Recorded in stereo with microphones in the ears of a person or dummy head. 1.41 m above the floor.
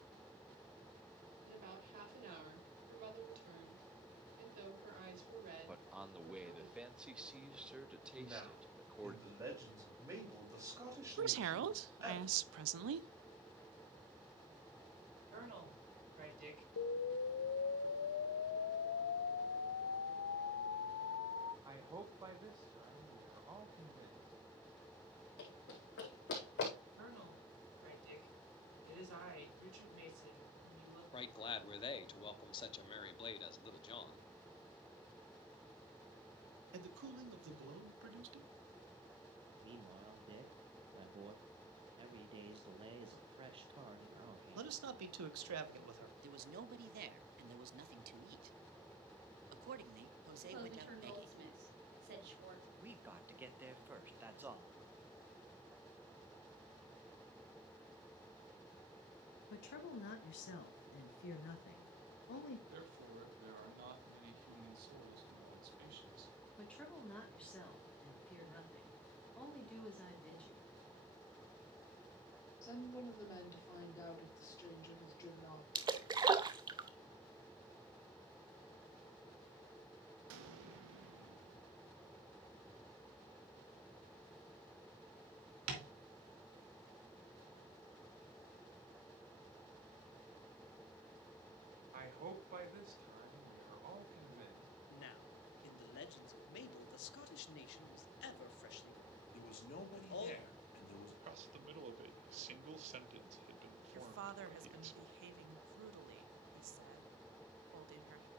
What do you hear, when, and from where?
1.4 s a woman speaking: 45° right (ahead or behind), 3.5 m
5.7 s a man speaking: centre (ahead or behind), 0.6 m
8.2 s a man speaking: 15° right (ahead or behind), 3 m
11.2 s a woman speaking: 75° right (ahead or behind), 0.6 m
15.3 s a woman speaking: 40° right (ahead or behind), 3.5 m
16.8 s an explosion: 70° left (ahead or behind), 0.6 m
21.6 s a man speaking: 20° right (ahead or behind), 0.8 m
25.4 s running footsteps: 50° left (ahead or behind), 3.5 m; by 26.7 s 55° left (ahead or behind), 4.5 m
27.0 s a woman speaking: 90° right, 6 m
31.1 s a man speaking: 25° left (ahead or behind), 0.9 m
36.7 s a man speaking: 70° right (ahead or behind), 1.4 m
39.6 s a man speaking: 25° right (ahead or behind), 0.7 m
44.5 s a man speaking: 85° right, 1.1 m
46.2 s a man speaking: 45° right (ahead or behind), 0.7 m
50.4 s a woman speaking: 55° right (ahead or behind), 2 m
52.8 s a man speaking: 10° right (ahead or behind), 0.9 m
59.5 s a woman speaking: 60° left (ahead or behind), 0.9 m
62.7 s a man speaking: 50° right (ahead or behind), 1.8 m
66.6 s a woman speaking: 10° left (ahead or behind), 1.7 m
72.6 s a woman speaking: 20° left (ahead or behind), 3 m
75.8 s a splash: 20° right (ahead or behind), 0.6 m
80.3 s an explosion: 75° right (ahead or behind), 1.1 m
85.7 s tapping: 75° right (ahead or behind), 3 m
91.9 s a man speaking: 45° right (ahead or behind), 1.7 m
94.9 s a man speaking: 60° left (ahead or behind), 1.1 m
99.3 s a man speaking: 45° left (ahead or behind), 2 m
101.2 s a man speaking: 35° right (ahead or behind), 1.0 m
103.9 s a woman speaking: 65° right (ahead or behind), 0.8 m